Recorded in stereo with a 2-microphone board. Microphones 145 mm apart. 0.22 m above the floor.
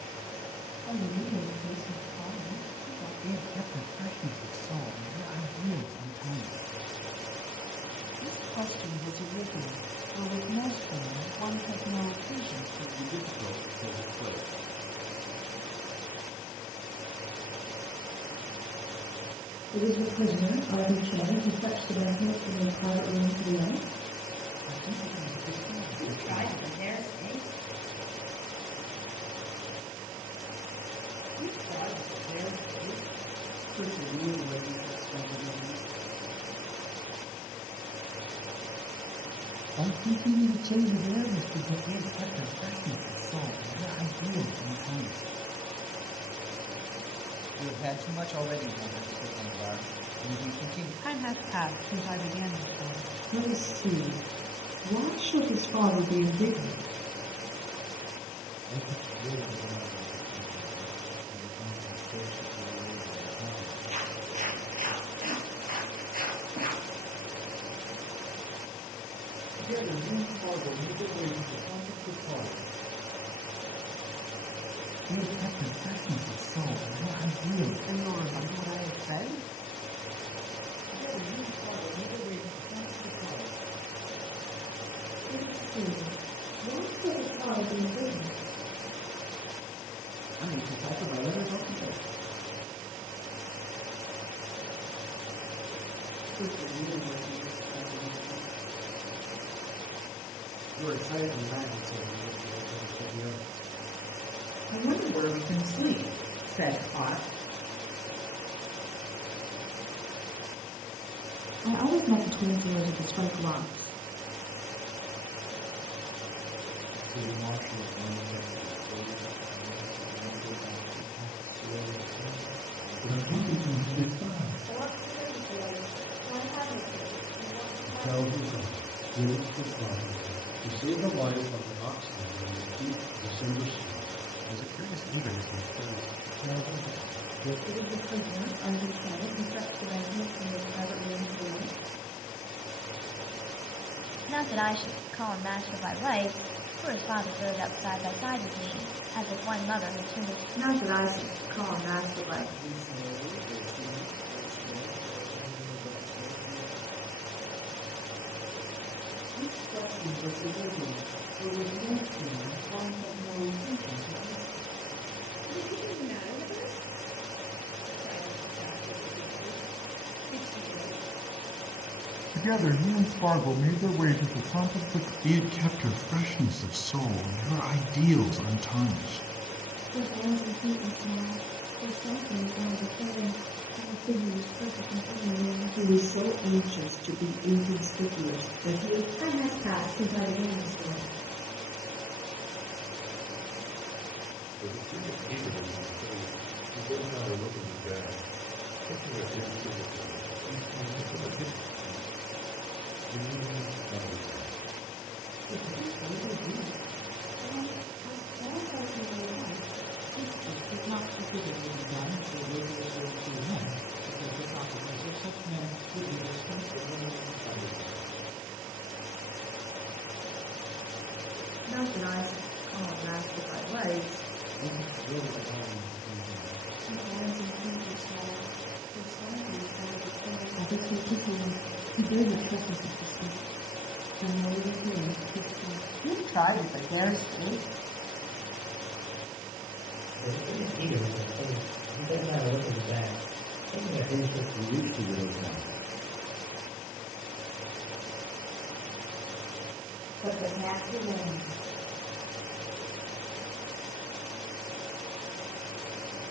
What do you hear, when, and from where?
0.9 s a woman speaking: 20° left (ahead or behind), 1.8 m
3.2 s a man speaking: 20° right (ahead or behind), 1.0 m
8.2 s a woman speaking: 40° left (ahead or behind), 1.2 m
12.8 s a man speaking: 45° right (ahead or behind), 1.8 m
19.7 s a woman speaking: 35° left (ahead or behind), 2.5 m
24.7 s a man speaking: 30° right (ahead or behind), 2 m
26.0 s a woman speaking: 70° left (ahead or behind), 5 m
31.4 s a woman speaking: 70° right (ahead or behind), 5.5 m
33.8 s a woman speaking: 25° right (ahead or behind), 2.5 m
39.8 s a man speaking: 30° right (ahead or behind), 1.1 m
41.9 s a man speaking: 20° right (ahead or behind), 1.2 m
47.6 s a man speaking: 5° left (ahead or behind), 1.3 m
51.0 s a woman speaking: 10° left (ahead or behind), 1.2 m
53.3 s a woman speaking: 55° right (ahead or behind), 2.5 m
58.7 s a man speaking: 10° left (ahead or behind), 4.5 m
63.9 s footsteps: 50° right (ahead or behind), 6 m; by 66.8 s 85° right, 8 m
69.6 s a man speaking: 55° right (ahead or behind), 4.5 m
75.1 s a man speaking: 20° right (ahead or behind), 1.3 m
77.9 s a woman speaking: 25° right (ahead or behind), 1.4 m
80.9 s a man speaking: 55° left (ahead or behind), 3 m
85.3 s a woman speaking: 30° right (ahead or behind), 5 m
90.4 s a man speaking: 35° right (ahead or behind), 1.7 m
96.4 s a woman speaking: 5° right (ahead or behind), 8 m
100.8 s a man speaking: 25° right (ahead or behind), 2.5 m
104.7 s a woman speaking: 70° left (ahead or behind), 3.5 m
111.6 s a woman speaking: 35° right (ahead or behind), 2 m
117.0 s a man speaking: 70° right (ahead or behind), 4 m
123.1 s a man speaking: 15° right (ahead or behind), 4.5 m
124.7 s a woman speaking: 35° left (ahead or behind), 4.5 m
127.8 s a man speaking: 35° left (ahead or behind), 4.5 m
134.4 s a man speaking: 30° left (ahead or behind), 1.2 m
136.2 s a man speaking: 60° left (ahead or behind), 4.5 m
137.7 s a woman speaking: 15° right (ahead or behind), 4 m
144.3 s a woman speaking: 5° left (ahead or behind), 1.0 m
150.6 s a woman speaking: 20° right (ahead or behind), 3 m
152.6 s a man speaking: 50° right (ahead or behind), 4.5 m
159.4 s a woman speaking: 20° right (ahead or behind), 5 m
165.5 s a woman speaking: 75° left (ahead or behind), 4 m
172.3 s a man speaking: 20° left (ahead or behind), 1.1 m
175.2 s a man speaking: 5° left (ahead or behind), 1.7 m
179.9 s a woman speaking: 25° left (ahead or behind), 3.5 m
185.8 s a woman speaking: 55° right (ahead or behind), 2.5 m
189.2 s a woman speaking: 20° right (ahead or behind), 3.5 m
194.6 s a man speaking: 10° right (ahead or behind), 4.5 m
200.5 s a man speaking: 60° right (ahead or behind), 8 m
203.1 s a man speaking: 30° right (ahead or behind), 3.5 m
205.4 s a woman speaking: 25° right (ahead or behind), 6.5 m
210.5 s a man speaking: 40° right (ahead or behind), 2.5 m
216.7 s a man speaking: 65° left (ahead or behind), 7.5 m
221.7 s a woman speaking: 20° right (ahead or behind), 3.5 m
224.6 s a man speaking: 65° left (ahead or behind), 7.5 m
226.9 s a woman speaking: 25° right (ahead or behind), 7.5 m
230.6 s a woman speaking: 65° left (ahead or behind), 3 m
236.0 s a woman speaking: 30° left (ahead or behind), 1.6 m
240.2 s a man speaking: 55° right (ahead or behind), 7.5 m
244.6 s a man speaking: 15° right (ahead or behind), 3.5 m
250.2 s a woman speaking: 20° right (ahead or behind), 8 m